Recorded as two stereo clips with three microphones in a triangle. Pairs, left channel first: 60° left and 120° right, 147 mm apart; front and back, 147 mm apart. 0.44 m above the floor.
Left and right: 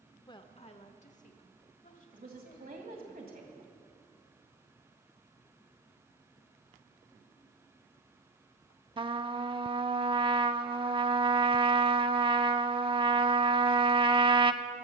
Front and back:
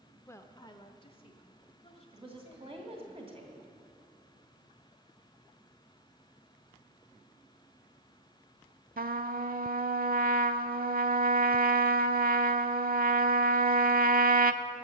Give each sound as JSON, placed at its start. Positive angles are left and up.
{"t": 0.3, "sound": "a woman speaking", "azimuth_deg": 55, "distance_m": 0.8}
{"t": 2.1, "sound": "a woman speaking", "azimuth_deg": -130, "distance_m": 2.5}
{"t": 9.0, "sound": "a trumpet", "azimuth_deg": -175, "distance_m": 0.5}